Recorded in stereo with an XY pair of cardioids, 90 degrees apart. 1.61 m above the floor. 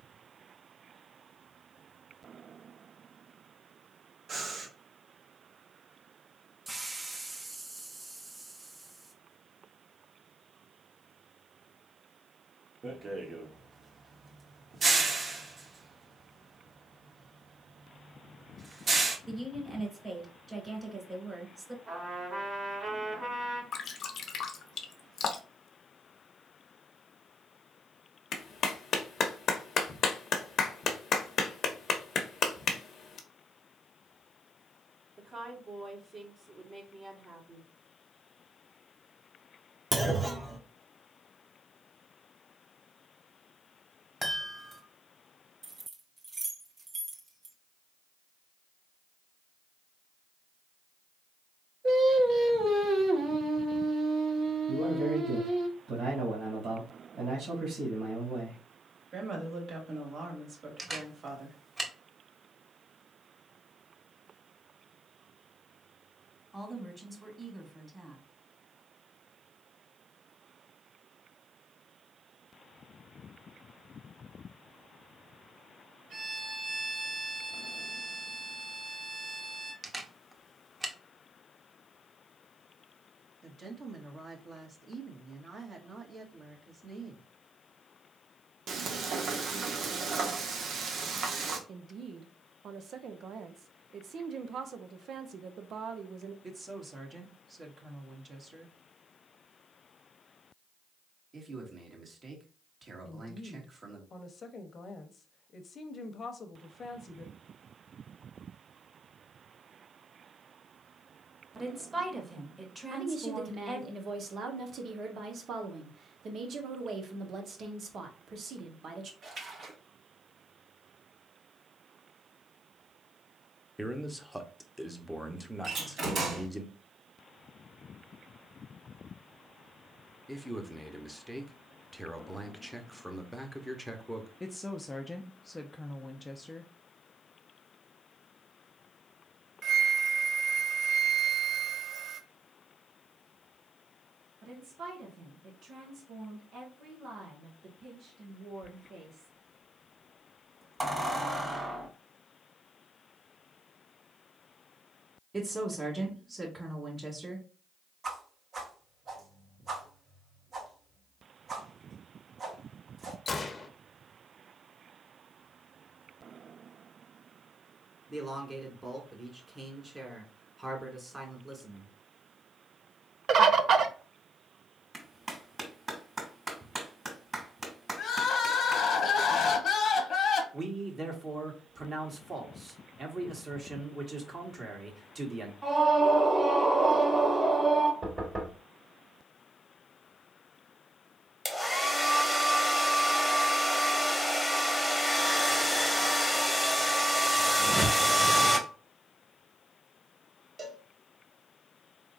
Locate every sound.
4.3 s breathing: 55° right, 1.4 m
6.7 s a hiss: 25° right, 0.9 m
12.8 s a rattle: 45° right, 1.3 m
19.3 s a woman speaking: 20° right, 2.5 m
21.9 s a trumpet: 40° right, 2 m
23.7 s dripping: 70° left, 0.8 m
28.3 s a clap: 65° left, 0.9 m
35.2 s a woman speaking: 40° right, 2 m
39.9 s a clunk: 15° right, 1.1 m
44.2 s a chime: 5° right, 1.4 m
45.6 s keys jangling: 40° right, 1.6 m
51.8 s singing: 50° right, 1.5 m
54.7 s a man speaking: 70° right, 2.5 m
59.1 s a woman speaking: 55° right, 2.5 m
60.8 s a camera shutter: 25° right, 2 m
66.5 s a woman speaking: 20° right, 2 m
76.1 s a violin: 70° right, 1.8 m
79.8 s a camera shutter: 15° right, 1.2 m
83.4 s a woman speaking: 45° right, 1.8 m
88.7 s frying: 70° right, 1.1 m
91.7 s a woman speaking: 65° right, 0.8 m
96.4 s a woman speaking: 35° right, 1.3 m
101.3 s a man speaking: 40° right, 1.9 m
103.0 s a woman speaking: 50° left, 0.9 m
111.5 s a woman speaking: 25° right, 1.8 m
112.9 s a woman speaking: 60° right, 1.3 m
119.2 s a splash: 65° right, 1.9 m
123.8 s a man speaking: 5° right, 1.0 m
125.6 s a door slam: 65° right, 2.5 m
130.3 s a man speaking: straight ahead, 1.0 m
134.4 s a woman speaking: 20° left, 0.6 m
139.6 s a flute: 60° right, 0.9 m
144.4 s a woman speaking: 70° right, 1.6 m
148.6 s a squeak: 15° right, 2.0 m
155.3 s a woman speaking: 20° right, 2 m
158.0 s a whoosh: 45° right, 1.5 m
163.3 s a gunshot: 35° left, 0.8 m
168.1 s a man speaking: 20° right, 2 m
173.3 s a bird: 60° right, 0.5 m
174.9 s a clap: 25° right, 2.5 m
178.0 s crying: 65° left, 1.0 m
180.5 s a man speaking: 35° right, 1.9 m
185.6 s a scream: 15° right, 1.0 m
188.0 s knocking: 25° right, 2 m
191.4 s a hair dryer: 5° left, 1.1 m
197.6 s a whoosh: 25° right, 2.5 m
200.6 s a cowbell: 50° right, 1.2 m